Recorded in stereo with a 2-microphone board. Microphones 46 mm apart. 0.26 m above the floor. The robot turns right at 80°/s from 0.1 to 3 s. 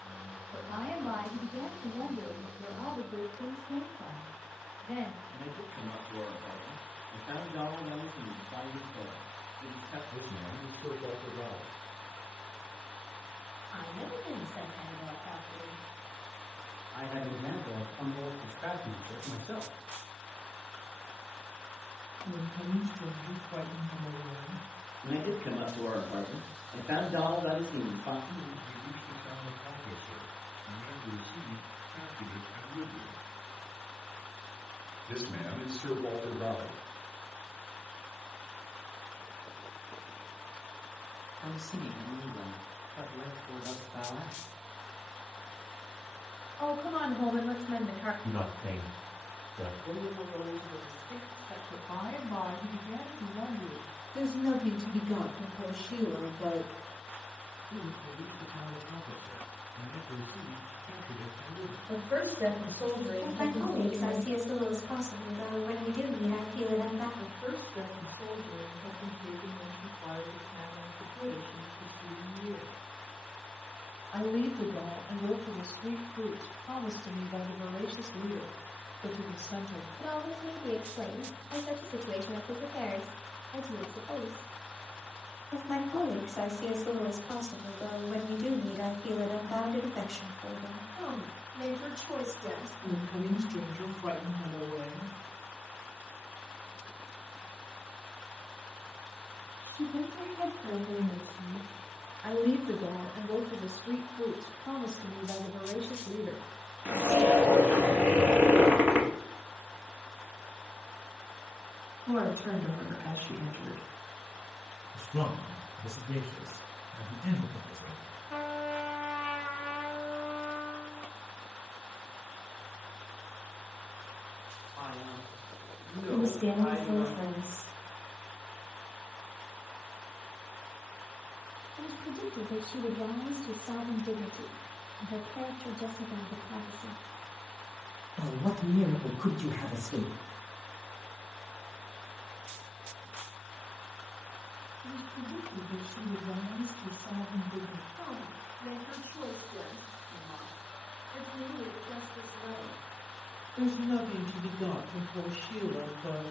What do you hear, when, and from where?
0.5 s a woman speaking: 10° left (ahead or behind), 1.7 m; by 5.2 s centre (ahead or behind), 1.7 m
5.3 s a man speaking: 35° right (ahead or behind), 1.4 m
10.1 s a man speaking: 15° left (ahead or behind), 1.7 m
13.7 s a woman speaking: 5° right (ahead or behind), 1.0 m
16.9 s a man speaking: 35° right (ahead or behind), 1.1 m
22.2 s a woman speaking: 10° right (ahead or behind), 1.3 m
25.0 s a man speaking: 25° right (ahead or behind), 1.8 m
28.2 s a man speaking: 30° right (ahead or behind), 1.0 m
35.1 s a man speaking: 15° right (ahead or behind), 1.2 m
41.4 s a man speaking: 5° right (ahead or behind), 1.1 m
46.6 s a woman speaking: 15° left (ahead or behind), 1.2 m
48.2 s a man speaking: 35° right (ahead or behind), 1.1 m
49.8 s a woman speaking: 25° right (ahead or behind), 1.1 m
51.7 s a woman speaking: 30° left (ahead or behind), 1.1 m
54.1 s a woman speaking: 5° right (ahead or behind), 1.4 m
57.7 s a man speaking: 30° right (ahead or behind), 2.5 m
61.9 s a woman speaking: 45° right (ahead or behind), 1.8 m
63.2 s a woman speaking: 10° right (ahead or behind), 1.5 m
67.2 s a woman speaking: 35° right (ahead or behind), 1.7 m
74.1 s a woman speaking: 20° left (ahead or behind), 1.0 m
80.0 s a woman speaking: 20° left (ahead or behind), 1.3 m
85.5 s a woman speaking: 10° left (ahead or behind), 1.2 m
91.0 s a woman speaking: 20° right (ahead or behind), 1.2 m
92.8 s a woman speaking: 5° left (ahead or behind), 1.8 m
99.6 s a woman speaking: 30° right (ahead or behind), 1.3 m
102.2 s a woman speaking: 15° left (ahead or behind), 1.3 m
106.8 s a zipper: 30° right (ahead or behind), 1.4 m
112.1 s a woman speaking: 25° right (ahead or behind), 2 m
114.9 s a man speaking: 15° left (ahead or behind), 1.4 m
118.3 s a trumpet: 15° right (ahead or behind), 1.0 m
124.8 s a man speaking: 25° right (ahead or behind), 1.4 m
126.1 s a woman speaking: 15° left (ahead or behind), 1.3 m
131.8 s a woman speaking: 20° left (ahead or behind), 1.1 m
138.2 s a man speaking: 5° left (ahead or behind), 1.0 m
144.8 s a woman speaking: 20° right (ahead or behind), 1.3 m
147.9 s a woman speaking: 35° right (ahead or behind), 2 m
153.6 s a woman speaking: 20° left (ahead or behind), 0.9 m